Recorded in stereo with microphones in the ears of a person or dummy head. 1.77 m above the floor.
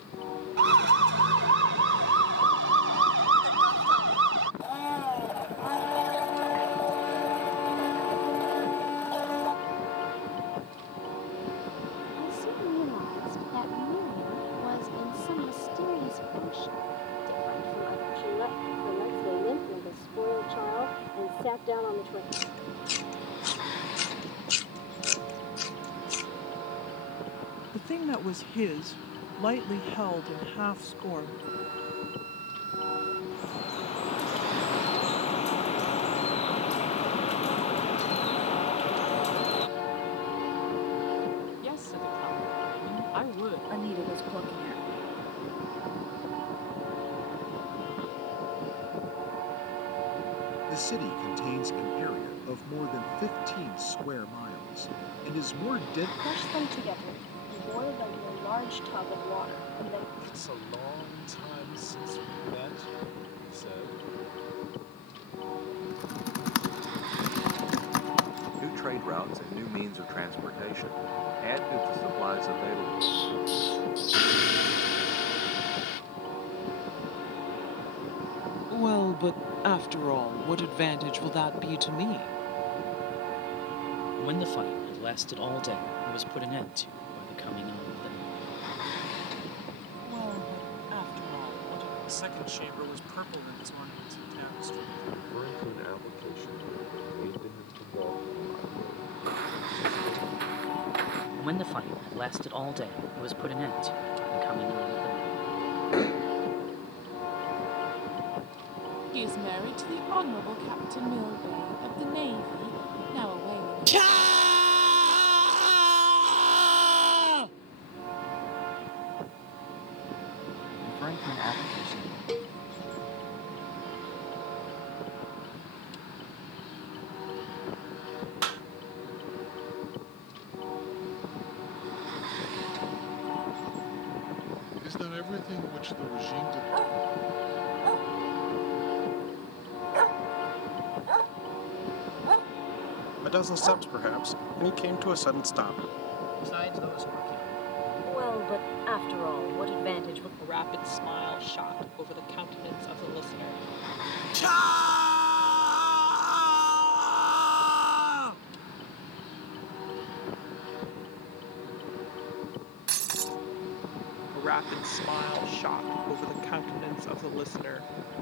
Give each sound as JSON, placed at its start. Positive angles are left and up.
{"t": 0.6, "sound": "a siren", "side_deg": -60}
{"t": 4.6, "sound": "a blender", "side_deg": 15}
{"t": 12.2, "sound": "a woman speaking", "side_deg": 80}
{"t": 18.1, "sound": "a woman speaking", "side_deg": 25}
{"t": 22.3, "sound": "chewing", "side_deg": 80}
{"t": 27.7, "sound": "a woman speaking", "side_deg": 35}
{"t": 31.4, "sound": "a flute", "side_deg": -40}
{"t": 33.3, "sound": "dripping", "side_deg": 30}
{"t": 41.6, "sound": "a woman speaking", "side_deg": 70}
{"t": 43.7, "sound": "a woman speaking", "side_deg": -5}
{"t": 50.7, "sound": "a man speaking", "side_deg": 35}
{"t": 56.2, "sound": "a woman speaking", "side_deg": 30}
{"t": 60.2, "sound": "a man speaking", "side_deg": 65}
{"t": 65.9, "sound": "typing on a keyboard", "side_deg": 60}
{"t": 68.6, "sound": "a man speaking", "side_deg": -20}
{"t": 73.0, "sound": "an explosion", "side_deg": 45}
{"t": 78.7, "sound": "a woman speaking", "side_deg": 50}
{"t": 84.2, "sound": "a man speaking", "side_deg": 45}
{"t": 90.0, "sound": "a woman speaking", "side_deg": -35}
{"t": 92.1, "sound": "a man speaking", "side_deg": -85}
{"t": 95.1, "sound": "a man speaking", "side_deg": 55}
{"t": 99.2, "sound": "footsteps", "side_deg": -50}
{"t": 101.4, "sound": "a man speaking", "side_deg": -5}
{"t": 105.9, "sound": "hammering", "side_deg": 20}
{"t": 109.1, "sound": "a woman speaking", "side_deg": -20}
{"t": 113.9, "sound": "a scream", "side_deg": -35}
{"t": 120.8, "sound": "a man speaking", "side_deg": 20}
{"t": 122.3, "sound": "a cowbell", "side_deg": 0}
{"t": 128.4, "sound": "a clap", "side_deg": -80}
{"t": 134.8, "sound": "a man speaking", "side_deg": 5}
{"t": 136.7, "sound": "a dog barking", "side_deg": -60}
{"t": 143.2, "sound": "a man speaking", "side_deg": 75}
{"t": 146.4, "sound": "a man speaking", "side_deg": 85}
{"t": 148.0, "sound": "a woman speaking", "side_deg": 5}
{"t": 150.4, "sound": "a woman speaking", "side_deg": 35}
{"t": 154.3, "sound": "a scream", "side_deg": 70}
{"t": 162.9, "sound": "breaking glass", "side_deg": -55}
{"t": 164.3, "sound": "a woman speaking", "side_deg": 45}